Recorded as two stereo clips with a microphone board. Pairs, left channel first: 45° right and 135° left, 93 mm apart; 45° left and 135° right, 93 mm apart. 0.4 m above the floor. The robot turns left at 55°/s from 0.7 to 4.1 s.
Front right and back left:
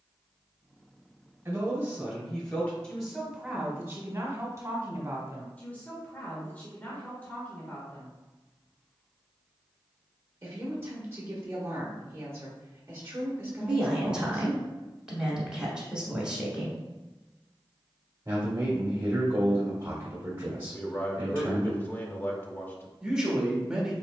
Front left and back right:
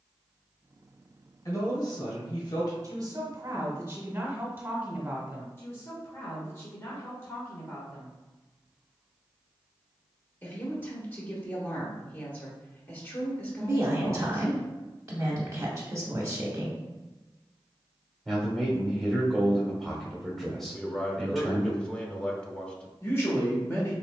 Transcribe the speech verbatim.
And all of a sudden, he felt She was so proud that she could not help talking about them. She was so proud that she could not help talking about them. "If you attempt to give the alarm," he answered, "as true as God "Be I in lives." time?" demanded Ketch, his voice shaking. Now the maiden hid her gold in the pocket of her dress We arrived and early turned because Lane would like to watch the Usually, many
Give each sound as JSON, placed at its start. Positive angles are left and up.
{"t": 1.4, "sound": "a man speaking", "azimuth_deg": 95, "distance_m": 1.9}
{"t": 2.8, "sound": "a woman speaking", "azimuth_deg": -125, "distance_m": 1.4}
{"t": 5.6, "sound": "a woman speaking", "azimuth_deg": 10, "distance_m": 1.1}
{"t": 10.4, "sound": "a woman speaking", "azimuth_deg": 95, "distance_m": 1.2}
{"t": 13.6, "sound": "a woman speaking", "azimuth_deg": -155, "distance_m": 1.2}
{"t": 18.2, "sound": "a man speaking", "azimuth_deg": 135, "distance_m": 1.3}
{"t": 20.7, "sound": "a man speaking", "azimuth_deg": -20, "distance_m": 0.8}
{"t": 23.0, "sound": "a man speaking", "azimuth_deg": 65, "distance_m": 1.3}